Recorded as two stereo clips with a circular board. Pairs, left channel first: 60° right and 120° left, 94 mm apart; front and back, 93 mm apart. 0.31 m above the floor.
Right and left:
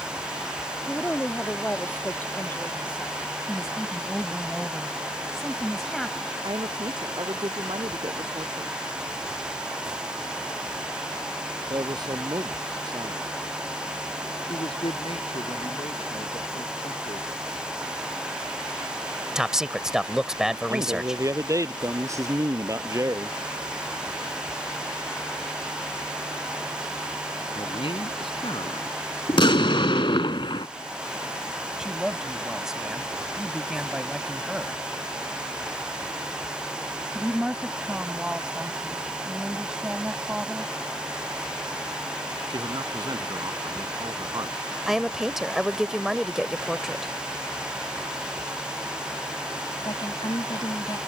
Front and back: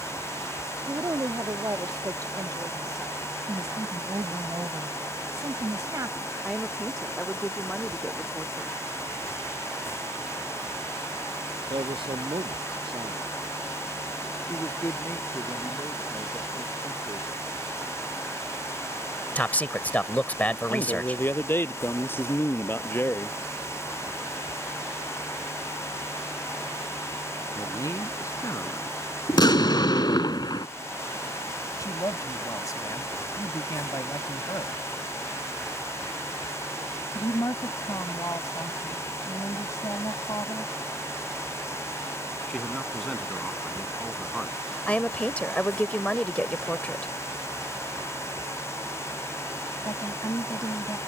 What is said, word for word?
He would only have a rather scraped injury himself. He is thinking over and over. Something has happened. I am acquainted. I would give you money to get reported. There were some moments of silence. He was good-natured and emotional, but uncomfortable. Top secret stuff looks bad for research. I was over the other day to tell Missus Moon about Jerry. My name is Karen. She loved you once, man. You began by liking her. You must have come while something. You understand that, Father? She had not presented her offering with all her heart. I am a painter. I would give you money to get your portrait. Like an unbidden guest.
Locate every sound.
0.9 s a woman speaking: 130° right; by 3.2 s 125° right
3.5 s a woman speaking: 150° right
6.4 s a woman speaking: 85° left
11.7 s a man speaking: 160° left
14.5 s a man speaking: 65° right
19.4 s a man speaking: 45° left
20.7 s a man speaking: 65° left
27.6 s a man speaking: 55° right
29.3 s an explosion: 40° right
31.8 s a man speaking: 35° left
37.1 s a woman speaking: 40° left
42.5 s a man speaking: 85° left
44.9 s a woman speaking: 45° left
49.9 s a woman speaking: 40° right